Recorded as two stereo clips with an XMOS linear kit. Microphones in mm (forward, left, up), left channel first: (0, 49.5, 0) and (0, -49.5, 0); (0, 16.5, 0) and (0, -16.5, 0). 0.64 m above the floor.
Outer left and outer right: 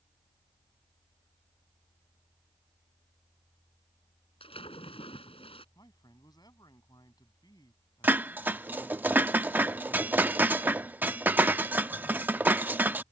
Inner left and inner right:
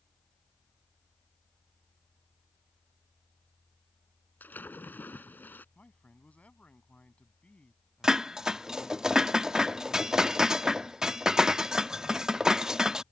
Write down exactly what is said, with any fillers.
My friend was ever inclined to be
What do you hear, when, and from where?
4.4 s a splash: 70° left (ahead or behind)
5.8 s a man speaking: 45° left (ahead or behind)
8.0 s dishes clattering: 20° right (ahead or behind)